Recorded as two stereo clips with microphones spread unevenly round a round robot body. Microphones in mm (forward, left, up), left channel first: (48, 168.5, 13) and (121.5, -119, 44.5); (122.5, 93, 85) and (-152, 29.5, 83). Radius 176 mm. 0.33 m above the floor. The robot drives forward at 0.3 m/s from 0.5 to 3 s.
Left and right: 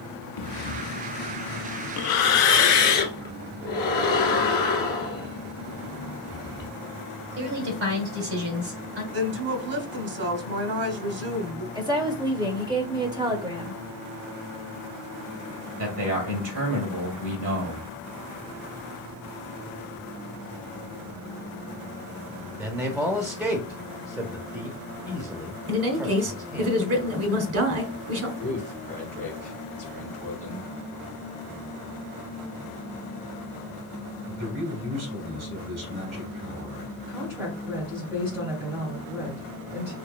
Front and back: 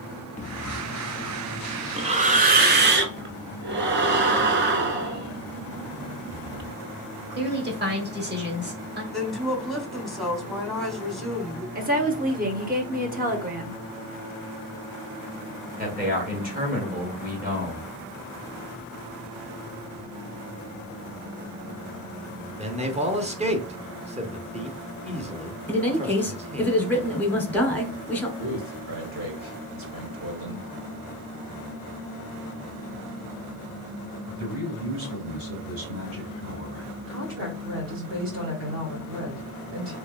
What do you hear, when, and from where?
0.4 s breathing: 80° left, 0.6 m; by 6.7 s 140° left, 0.8 m
7.3 s a woman speaking: 120° right, 1.7 m
9.1 s a woman speaking: 75° right, 1.1 m
11.8 s a woman speaking: 150° right, 1.0 m
15.8 s a man speaking: 115° right, 2 m
22.6 s a man speaking: 175° right, 0.9 m
25.7 s a man speaking: 70° right, 1.3 m
28.4 s a man speaking: 165° left, 2 m
34.3 s a man speaking: 125° right, 2.5 m
37.1 s a woman speaking: 165° right, 1.9 m